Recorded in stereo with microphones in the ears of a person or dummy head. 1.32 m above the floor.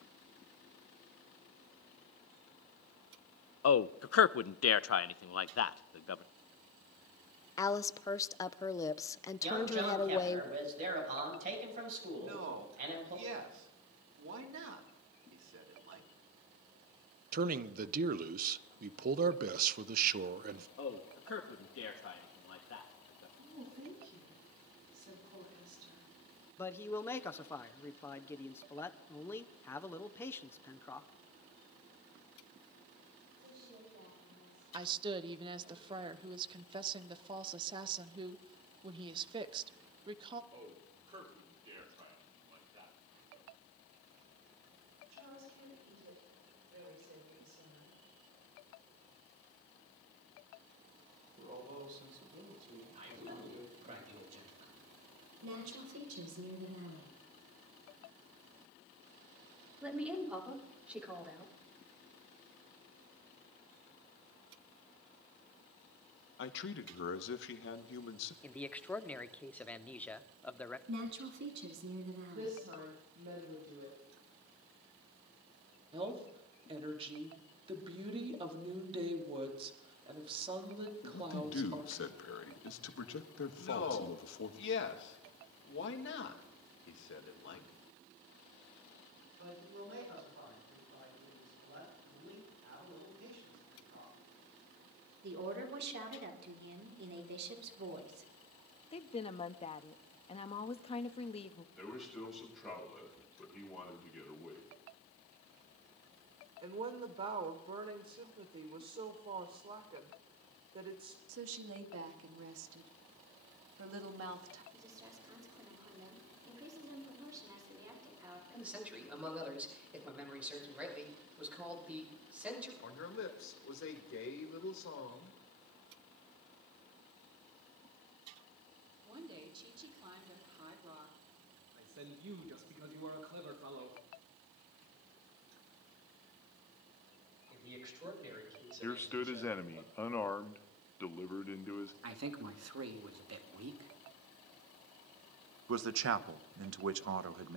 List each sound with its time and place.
3.6 s a man speaking: 80° left, 0.5 m
7.6 s a woman speaking: 20° left (ahead or behind), 0.6 m
9.4 s a man speaking: 45° right (ahead or behind), 6.5 m
12.2 s a man speaking: 75° right (ahead or behind), 2.5 m
17.3 s a man speaking: 50° right (ahead or behind), 0.7 m
20.8 s a man speaking: 80° left, 1.9 m
23.4 s a woman speaking: 55° right (ahead or behind), 8.5 m
26.6 s a man speaking: 15° left (ahead or behind), 0.7 m
33.4 s a woman speaking: 55° right (ahead or behind), 8 m
34.7 s a woman speaking: 25° right (ahead or behind), 0.8 m
40.5 s a man speaking: 30° right (ahead or behind), 3.5 m
45.1 s a woman speaking: 80° right, 6 m
51.4 s a man speaking: 45° right (ahead or behind), 5.5 m
53.0 s a man speaking: 45° right (ahead or behind), 7 m
55.4 s a woman speaking: 80° right, 5.5 m
59.8 s a woman speaking: 5° right (ahead or behind), 3.5 m
66.4 s a man speaking: 70° left (ahead or behind), 1.3 m
68.4 s a man speaking: 10° left (ahead or behind), 0.7 m
70.9 s a woman speaking: 60° right (ahead or behind), 2 m
72.3 s a woman speaking: 65° right (ahead or behind), 6 m
75.9 s a woman speaking: 30° right (ahead or behind), 2.5 m
81.0 s a man speaking: 80° left, 1.6 m
83.6 s a man speaking: 65° left (ahead or behind), 2.5 m
89.4 s a man speaking: 80° right, 9 m
95.2 s a woman speaking: 60° right (ahead or behind), 3 m
98.9 s a woman speaking: 30° left (ahead or behind), 0.7 m
101.8 s a man speaking: centre (ahead or behind), 7.5 m
106.6 s a woman speaking: 45° right (ahead or behind), 1.1 m
111.3 s a woman speaking: 90° right, 1.9 m
114.7 s a woman speaking: 20° right (ahead or behind), 4 m
118.5 s a man speaking: 10° right (ahead or behind), 5 m
122.8 s a man speaking: 70° left (ahead or behind), 1.7 m
129.0 s a woman speaking: 25° right (ahead or behind), 3.5 m
131.7 s a man speaking: 75° right (ahead or behind), 1.8 m
137.5 s a man speaking: 20° right (ahead or behind), 7 m
138.8 s a man speaking: 15° left (ahead or behind), 0.6 m
142.0 s a man speaking: 80° right, 1.6 m
145.7 s a man speaking: 80° right, 0.7 m